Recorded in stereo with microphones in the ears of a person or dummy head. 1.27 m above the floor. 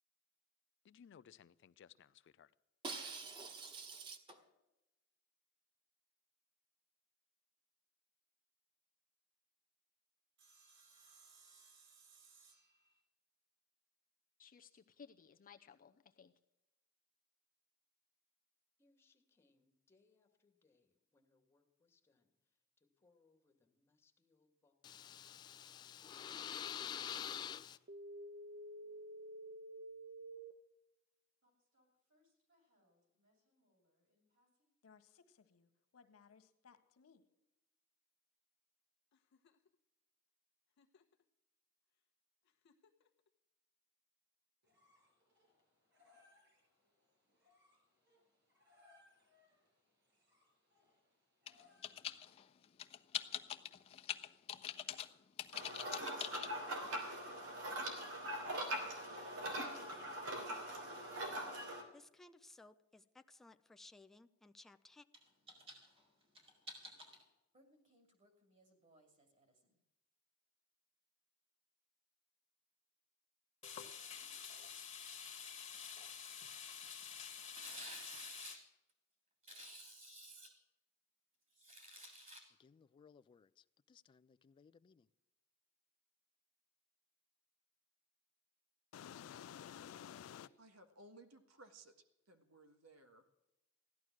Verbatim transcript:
Did you notice anything just now, sweetheart? Sheer stupidity is my trouble, I think. Here she came, day after day, when her work was done, to pour over the musty old ball. Hopstock first beheld Metamolar in passing. There are six of you. What matters that to me? Soap is excellent for shaving and chapped hair. Bergman came to work for me as a boy, says Edison. Again the whirl of words, but this time they conveyed a meaning. I have only to press it, and we're there.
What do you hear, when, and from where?
0.8 s a man speaking: 50° left (ahead or behind), 0.6 m
2.8 s breaking glass: 20° right (ahead or behind), 1.2 m
4.3 s a thud: 25° right (ahead or behind), 1.5 m
10.4 s sawing: 70° right (ahead or behind), 2.5 m
14.4 s a woman speaking: 40° left (ahead or behind), 0.8 m
18.8 s a woman speaking: 20° left (ahead or behind), 2.5 m
24.8 s breathing: 30° left (ahead or behind), 0.7 m
27.9 s an alarm: 45° right (ahead or behind), 0.6 m
31.4 s a woman speaking: 80° right, 7 m
34.8 s a woman speaking: 80° left, 1.6 m
39.1 s a giggle: 60° left (ahead or behind), 1.2 m
44.6 s a squeak: 55° right (ahead or behind), 5 m
51.5 s typing on a keyboard: 40° left (ahead or behind), 1.1 m
55.5 s dishes clattering: 80° right, 3 m
61.9 s a woman speaking: 5° left (ahead or behind), 0.7 m
65.1 s typing on a keyboard: 25° right (ahead or behind), 5 m
67.5 s a woman speaking: 45° right (ahead or behind), 2.5 m
73.6 s frying: 35° left (ahead or behind), 1.6 m
77.5 s tearing paper: 50° right (ahead or behind), 3 m
82.5 s a man speaking: 35° left (ahead or behind), 0.6 m
88.9 s a hiss: 75° left (ahead or behind), 0.6 m
90.6 s a woman speaking: 90° right, 1.5 m